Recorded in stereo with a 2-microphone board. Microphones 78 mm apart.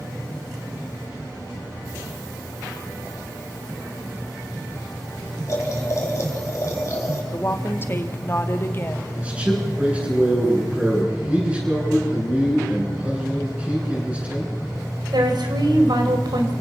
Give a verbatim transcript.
The wapentake nodded again. As Chip raced away over the prairie, he discovered the new and puzzling kink in his tent. There are three vital points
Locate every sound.
5.5 s boiling: 40° left (ahead or behind), 4 m
7.3 s a woman speaking: 30° left (ahead or behind), 1.6 m
9.2 s a man speaking: 15° right (ahead or behind), 9.5 m
15.1 s a woman speaking: 70° right (ahead or behind), 4 m